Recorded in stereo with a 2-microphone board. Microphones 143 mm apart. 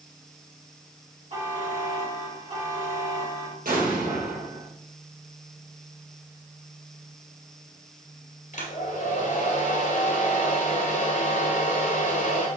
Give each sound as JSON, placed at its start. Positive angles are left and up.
{"t": 1.3, "sound": "a buzzer", "side_deg": -50, "distance_m": 2.5}
{"t": 3.6, "sound": "an explosion", "side_deg": -75, "distance_m": 2.0}
{"t": 8.5, "sound": "a hair dryer", "side_deg": 55, "distance_m": 1.5}